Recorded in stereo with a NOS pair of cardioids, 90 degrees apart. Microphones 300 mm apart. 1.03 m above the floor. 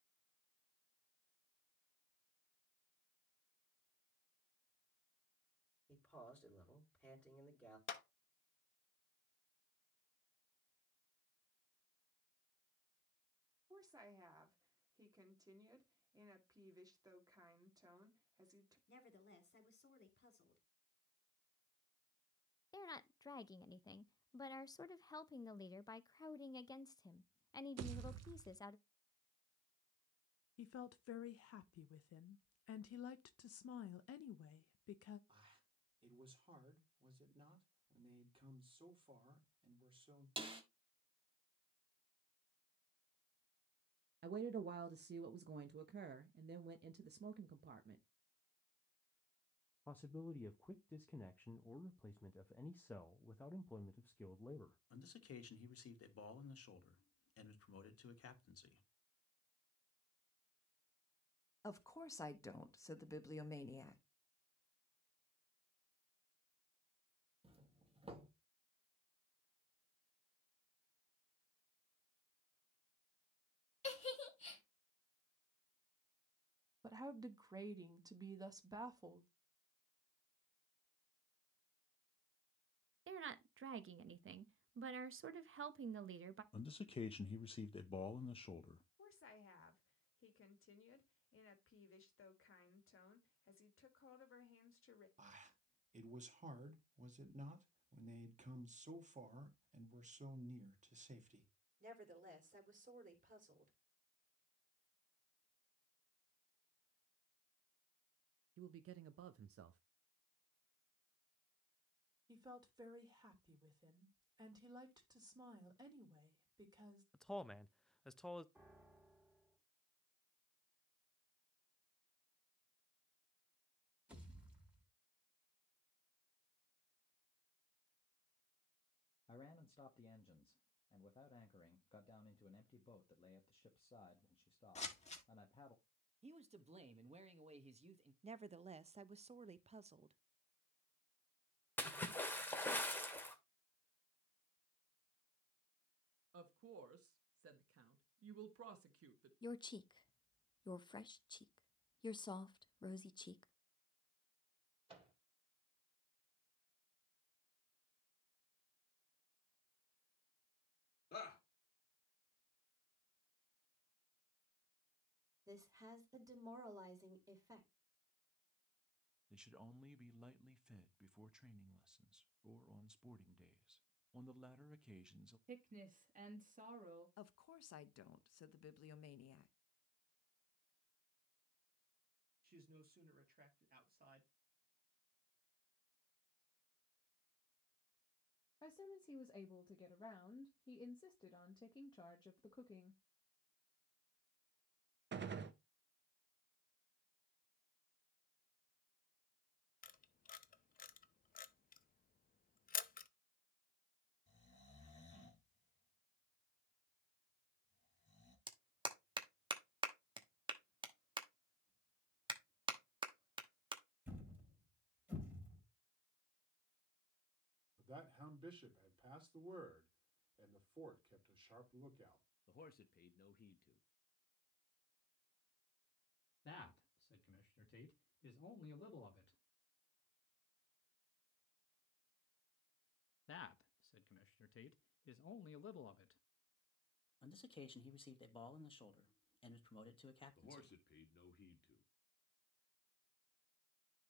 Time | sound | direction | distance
5.9 | a man speaking | 5° left | 3.5 m
7.9 | a clap | 40° left | 1.1 m
13.7 | a woman speaking | 10° right | 2 m
18.9 | a woman speaking | 35° left | 3 m
22.7 | a woman speaking | 15° left | 0.5 m
27.8 | a pop | 60° right | 0.7 m
30.6 | a woman speaking | 55° left | 0.6 m
35.3 | a man speaking | 15° right | 3 m
40.4 | a snare drum | 15° right | 1.6 m
44.2 | a woman speaking | 35° right | 0.8 m
49.9 | a man speaking | 5° left | 0.7 m
54.9 | a man speaking | 50° left | 1.4 m
61.6 | a woman speaking | 10° left | 1.2 m
67.4 | a doorbell | 20° right | 1.7 m
73.8 | a giggle | 20° left | 3 m
76.8 | a woman speaking | 10° right | 1.0 m
83.1 | a woman speaking | 45° right | 0.9 m
86.5 | a man speaking | 20° left | 0.6 m
89.0 | a woman speaking | 45° left | 1.7 m
95.2 | a man speaking | 25° right | 1.9 m
101.8 | a woman speaking | 25° right | 3 m
108.6 | a man speaking | 50° right | 0.7 m
112.3 | a woman speaking | 15° right | 3 m
117.1 | a man speaking | straight ahead | 0.5 m
118.5 | a piano | 5° right | 3 m
124.1 | a pop | 5° right | 3.5 m
129.3 | a man speaking | 20° left | 1.1 m
134.8 | scissors | 20° left | 1.9 m
136.2 | a man speaking | 20° right | 1.3 m
138.2 | a woman speaking | 20° right | 0.6 m
141.8 | a splash | 5° left | 1.7 m
146.3 | a woman speaking | 50° right | 1.5 m
149.4 | a woman speaking | 15° left | 0.6 m
154.9 | a microwave | 20° right | 3.5 m
161.1 | a shout | 30° left | 2 m
165.5 | a woman speaking | 10° right | 3.5 m
169.3 | a man speaking | straight ahead | 1.0 m
175.5 | a woman speaking | 25° right | 2.5 m
177.2 | a woman speaking | 60° left | 0.8 m
182.4 | a man speaking | 30° right | 2.0 m
188.6 | a woman speaking | 15° left | 1.2 m
195.1 | a gunshot | 40° right | 0.7 m
199.8 | a camera shutter | 30° left | 0.5 m
204.3 | snoring | 25° left | 3.5 m
208.5 | a clap | 15° right | 1.1 m
214.1 | a thud | 5° right | 3.5 m
217.8 | a man speaking | 15° right | 3.5 m
222.5 | a man speaking | 30° left | 0.8 m
226.4 | a man speaking | 35° left | 1.8 m
233.3 | a man speaking | 45° left | 1.0 m
237.2 | a man speaking | 20° left | 1.5 m
240.4 | a man speaking | 35° left | 1.7 m